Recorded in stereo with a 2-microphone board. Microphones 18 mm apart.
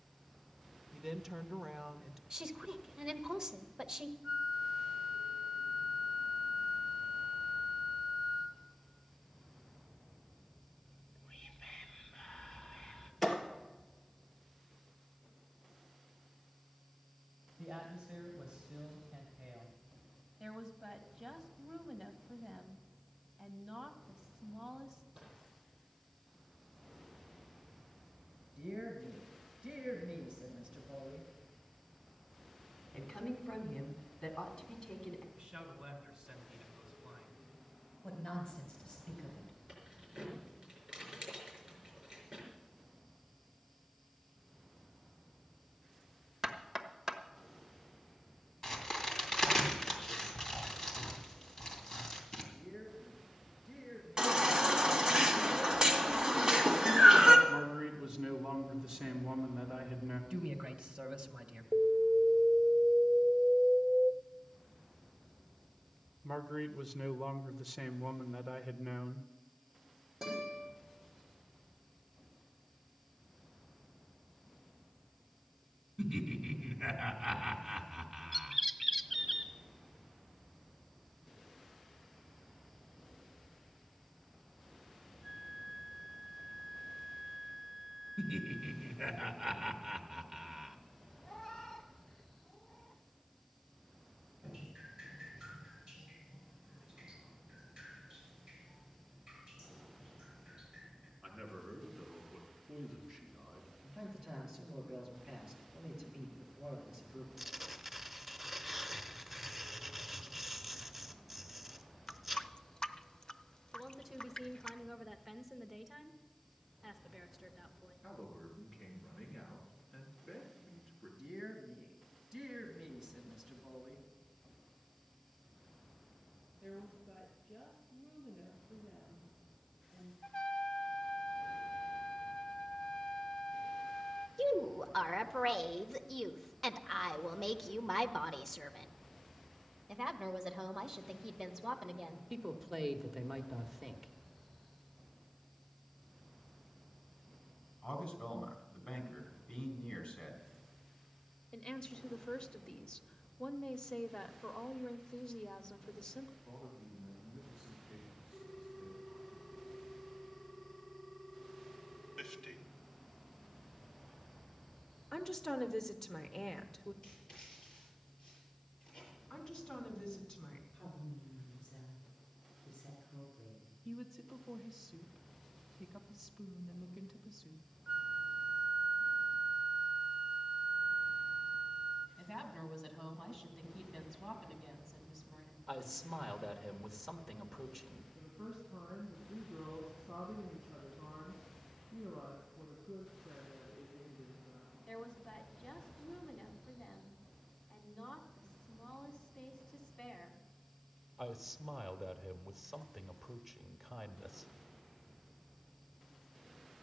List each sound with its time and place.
0.9 s a woman speaking: 20° right (ahead or behind), 0.8 m
2.3 s a woman speaking: 35° right (ahead or behind), 1.2 m
4.2 s a flute: 10° right (ahead or behind), 2.5 m
10.8 s whispering: 35° left (ahead or behind), 2 m
13.2 s a thud: 5° left (ahead or behind), 2.5 m
17.6 s a man speaking: 45° right (ahead or behind), 2.5 m
20.4 s a woman speaking: 25° right (ahead or behind), 1.8 m
25.1 s a gunshot: 30° right (ahead or behind), 7 m
28.6 s a woman speaking: 50° right (ahead or behind), 3 m
32.9 s a woman speaking: 35° left (ahead or behind), 2.5 m
35.4 s a man speaking: 40° right (ahead or behind), 4 m
38.0 s a woman speaking: 40° left (ahead or behind), 2.5 m
39.7 s keys jangling: 35° right (ahead or behind), 5 m
46.4 s knocking: 20° right (ahead or behind), 1.3 m
48.6 s a crack: 15° left (ahead or behind), 2.5 m
52.5 s a woman speaking: 5° right (ahead or behind), 6 m
54.2 s a baby crying: 35° right (ahead or behind), 2 m
57.5 s a man speaking: 30° right (ahead or behind), 3 m
60.3 s a man speaking: 50° right (ahead or behind), 1.9 m
61.7 s an alarm: centre (ahead or behind), 0.7 m
66.2 s a man speaking: 5° right (ahead or behind), 0.8 m
70.2 s a guitar: 25° right (ahead or behind), 9 m
76.0 s laughter: 35° right (ahead or behind), 1.7 m
78.3 s a bird: 10° left (ahead or behind), 0.9 m
85.2 s a flute: 5° right (ahead or behind), 1.5 m
88.2 s laughter: 25° right (ahead or behind), 1.3 m
91.2 s a cat meowing: 20° left (ahead or behind), 1.0 m
94.4 s dripping: 40° right (ahead or behind), 5 m
101.2 s a man speaking: 20° right (ahead or behind), 4.5 m
103.8 s a man speaking: 20° right (ahead or behind), 7 m
107.4 s tearing paper: 10° right (ahead or behind), 0.9 m
112.1 s a running tap: 35° left (ahead or behind), 0.6 m
113.7 s a woman speaking: 10° right (ahead or behind), 1.0 m
118.0 s a man speaking: 15° left (ahead or behind), 4.5 m
121.2 s a woman speaking: 20° right (ahead or behind), 3 m
126.6 s a woman speaking: centre (ahead or behind), 6 m
130.2 s a trumpet: 50° left (ahead or behind), 0.6 m
134.4 s a woman speaking: 5° left (ahead or behind), 0.9 m
139.9 s a woman speaking: 25° right (ahead or behind), 1.7 m
142.3 s a man speaking: 10° right (ahead or behind), 1.1 m
147.8 s a man speaking: 45° left (ahead or behind), 3.5 m
151.5 s a woman speaking: 40° left (ahead or behind), 1.0 m
156.4 s a man speaking: 25° right (ahead or behind), 3.5 m
158.3 s a ringtone: 45° left (ahead or behind), 3.5 m
162.2 s a man speaking: 20° left (ahead or behind), 1.3 m
165.1 s a woman speaking: 20° left (ahead or behind), 1.2 m
167.0 s writing: 30° left (ahead or behind), 7.5 m
169.3 s a woman speaking: 35° left (ahead or behind), 4 m
170.7 s a woman speaking: 30° left (ahead or behind), 7.5 m
173.8 s a woman speaking: 10° right (ahead or behind), 1.7 m
177.9 s a flute: 50° right (ahead or behind), 0.5 m
182.2 s a woman speaking: 5° left (ahead or behind), 3 m
185.7 s a man speaking: centre (ahead or behind), 1.5 m
188.2 s a woman speaking: 15° right (ahead or behind), 2.5 m
194.9 s a woman speaking: 35° left (ahead or behind), 2.5 m
201.2 s a man speaking: 15° right (ahead or behind), 1.1 m